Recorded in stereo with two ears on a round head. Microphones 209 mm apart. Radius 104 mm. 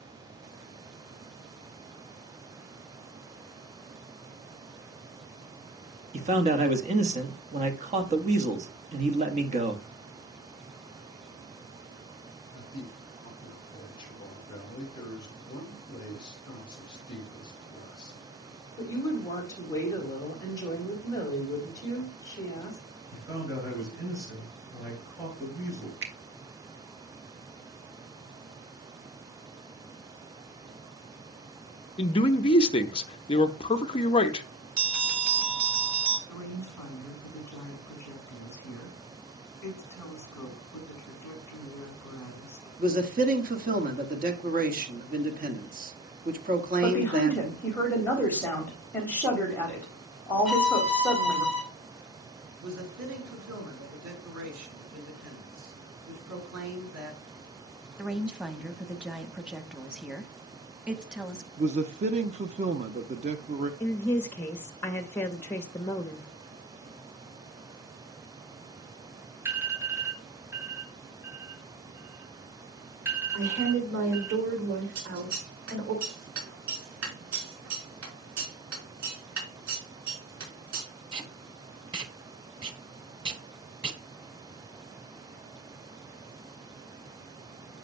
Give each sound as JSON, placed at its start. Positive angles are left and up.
{"t": 6.1, "sound": "a man speaking", "side_deg": -30, "distance_m": 1.1}
{"t": 12.5, "sound": "a man speaking", "side_deg": 20, "distance_m": 4.5}
{"t": 18.8, "sound": "a woman speaking", "side_deg": 15, "distance_m": 4.5}
{"t": 23.1, "sound": "a man speaking", "side_deg": -15, "distance_m": 6.0}
{"t": 26.0, "sound": "a finger snap", "side_deg": -50, "distance_m": 1.4}
{"t": 32.0, "sound": "a man speaking", "side_deg": 25, "distance_m": 0.5}
{"t": 34.8, "sound": "a bell", "side_deg": -85, "distance_m": 1.6}
{"t": 36.3, "sound": "a woman speaking", "side_deg": 10, "distance_m": 6.5}
{"t": 42.8, "sound": "a man speaking", "side_deg": -35, "distance_m": 1.3}
{"t": 46.8, "sound": "a woman speaking", "side_deg": 10, "distance_m": 4.0}
{"t": 50.5, "sound": "a violin", "side_deg": -5, "distance_m": 3.5}
{"t": 52.6, "sound": "a man speaking", "side_deg": -80, "distance_m": 5.5}
{"t": 58.0, "sound": "a woman speaking", "side_deg": -5, "distance_m": 0.8}
{"t": 61.6, "sound": "a man speaking", "side_deg": -30, "distance_m": 0.5}
{"t": 63.8, "sound": "a woman speaking", "side_deg": 10, "distance_m": 0.7}
{"t": 69.5, "sound": "an alarm", "side_deg": -10, "distance_m": 6.5}
{"t": 73.3, "sound": "a woman speaking", "side_deg": -50, "distance_m": 2.0}
{"t": 75.0, "sound": "scissors", "side_deg": -75, "distance_m": 4.5}
{"t": 81.1, "sound": "tape being pulled", "side_deg": -20, "distance_m": 1.0}